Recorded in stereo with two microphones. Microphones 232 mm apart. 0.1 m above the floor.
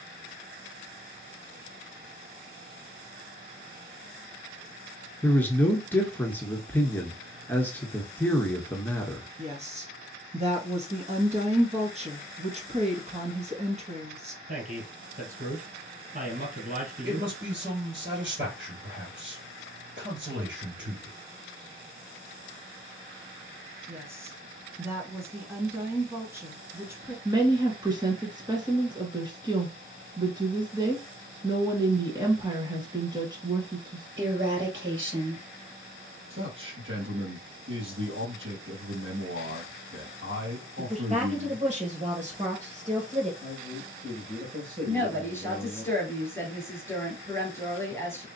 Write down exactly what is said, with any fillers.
There is no difference of opinion as to the theory of the matter. Yes, that was the undying vulture which preyed upon his entrails. Thank you, said Scrooge. I am much obliged to you. It must be some satisfaction, perhaps. Consolation to you. Yes, that was the undying vulture which preyed... Many have presented specimens of their skill, but to this day, no one in the Empire has been judged worthy to... Eradication. Such, gentlemen, is the object of the memoir that I offer you. Back into the bushes while the sparks still flitted. Beautiful city. Nobody shall disturb you, said Missus Durrant peremptorily as she...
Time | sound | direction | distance
5.2 | a man speaking | 10° left (ahead or behind) | 1.1 m
9.4 | a woman speaking | 30° right (ahead or behind) | 1.2 m
14.5 | a man speaking | 40° right (ahead or behind) | 3 m
17.0 | a man speaking | 50° right (ahead or behind) | 2.5 m
23.9 | a woman speaking | 10° right (ahead or behind) | 1.2 m
27.2 | a woman speaking | 20° right (ahead or behind) | 1.6 m
34.2 | a woman speaking | 55° right (ahead or behind) | 2.5 m
36.3 | a man speaking | 60° right (ahead or behind) | 2.5 m
40.8 | a woman speaking | 30° right (ahead or behind) | 2 m
43.4 | a man speaking | 35° right (ahead or behind) | 2.5 m
44.9 | a woman speaking | 10° left (ahead or behind) | 1.9 m